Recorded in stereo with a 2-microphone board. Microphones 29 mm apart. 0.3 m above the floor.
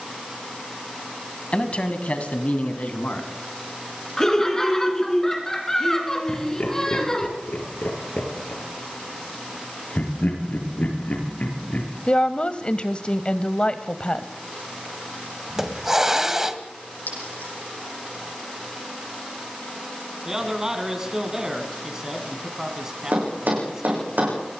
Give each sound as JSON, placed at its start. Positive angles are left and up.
{"t": 1.5, "sound": "a man speaking", "side_deg": 45, "distance_m": 2.5}
{"t": 4.2, "sound": "laughter", "side_deg": 15, "distance_m": 4.0}
{"t": 6.3, "sound": "laughter", "side_deg": 60, "distance_m": 6.0}
{"t": 12.1, "sound": "a woman speaking", "side_deg": 35, "distance_m": 1.3}
{"t": 15.5, "sound": "a hiss", "side_deg": -10, "distance_m": 1.4}
{"t": 17.1, "sound": "a clink", "side_deg": 75, "distance_m": 9.5}
{"t": 20.2, "sound": "a man speaking", "side_deg": -20, "distance_m": 3.5}
{"t": 23.1, "sound": "a thud", "side_deg": -65, "distance_m": 8.5}